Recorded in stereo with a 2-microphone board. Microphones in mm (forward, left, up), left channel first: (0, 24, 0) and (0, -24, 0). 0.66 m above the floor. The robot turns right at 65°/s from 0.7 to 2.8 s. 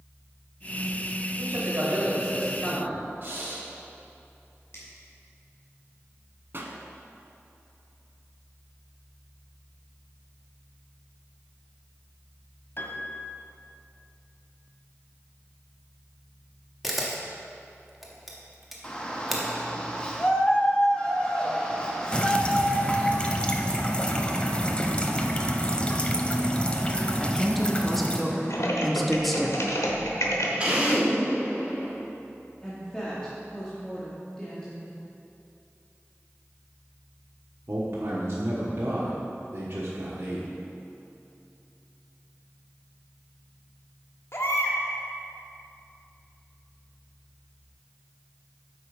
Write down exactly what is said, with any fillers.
Muchos de los dedos que se les llama. Stood still. And that post-mortem dead. Old pirates never died, they just got ate.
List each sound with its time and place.
1.4 s a man speaking: 75° right, 2.5 m; by 3.0 s 20° left, 2.5 m
3.2 s breathing: 40° right (ahead or behind), 2 m
4.7 s a finger snap: 60° left (ahead or behind), 2.5 m
6.5 s a pop: 45° right (ahead or behind), 0.9 m
12.8 s a piano: 50° left (ahead or behind), 1.1 m
16.8 s a camera shutter: 5° right (ahead or behind), 1.1 m
18.8 s a shout: 20° left (ahead or behind), 0.9 m
22.1 s dripping: 25° left (ahead or behind), 0.6 m
27.2 s a man speaking: centre (ahead or behind), 0.8 m
28.5 s typing on a keyboard: 85° left, 1.0 m
30.6 s a drill: 25° right (ahead or behind), 1.9 m
32.6 s a woman speaking: 20° left (ahead or behind), 1.2 m
37.7 s a man speaking: 45° right (ahead or behind), 1.1 m
44.3 s a baby crying: 60° left (ahead or behind), 1.0 m